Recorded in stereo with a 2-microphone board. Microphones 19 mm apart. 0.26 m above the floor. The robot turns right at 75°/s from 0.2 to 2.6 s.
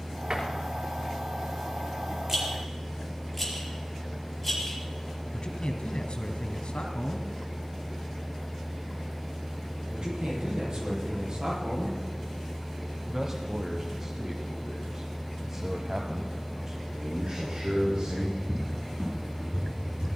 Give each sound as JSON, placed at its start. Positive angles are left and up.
{"t": 0.3, "sound": "a door slam", "side_deg": -35, "distance_m": 3.5}
{"t": 2.3, "sound": "a rattle", "side_deg": -25, "distance_m": 5.0}
{"t": 5.3, "sound": "a man speaking", "side_deg": 70, "distance_m": 3.0}
{"t": 9.9, "sound": "a man speaking", "side_deg": -70, "distance_m": 8.0}
{"t": 13.1, "sound": "a man speaking", "side_deg": -25, "distance_m": 1.3}
{"t": 16.9, "sound": "a man speaking", "side_deg": -60, "distance_m": 4.0}
{"t": 18.5, "sound": "a cupboard door", "side_deg": -65, "distance_m": 5.0}